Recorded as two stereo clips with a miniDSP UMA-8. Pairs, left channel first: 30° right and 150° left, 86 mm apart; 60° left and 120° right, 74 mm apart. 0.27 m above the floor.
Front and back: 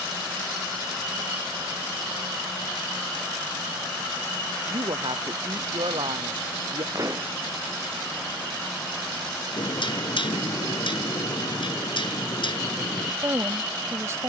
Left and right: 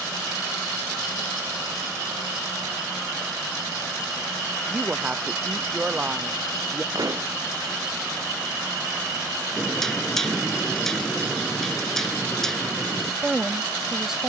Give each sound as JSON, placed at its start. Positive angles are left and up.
{"t": 4.7, "sound": "a woman speaking", "azimuth_deg": 165}
{"t": 6.9, "sound": "a pop", "azimuth_deg": -160}
{"t": 9.6, "sound": "knocking", "azimuth_deg": -25}
{"t": 13.2, "sound": "a woman speaking", "azimuth_deg": 165}